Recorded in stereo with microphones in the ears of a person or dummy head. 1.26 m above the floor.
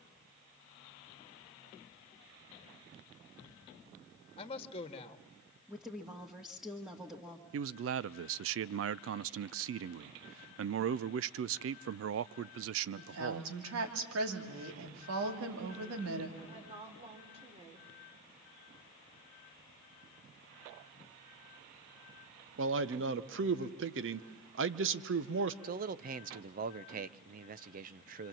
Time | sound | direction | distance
4.4 | a woman speaking | 25° left (ahead or behind) | 1.7 m
5.7 | a woman speaking | 10° right (ahead or behind) | 1.8 m
7.5 | a man speaking | 60° right (ahead or behind) | 0.5 m
13.0 | a woman speaking | 70° right (ahead or behind) | 3 m
16.4 | a woman speaking | 20° right (ahead or behind) | 4 m
22.6 | a man speaking | 60° right (ahead or behind) | 1.0 m
25.6 | a man speaking | 35° right (ahead or behind) | 0.6 m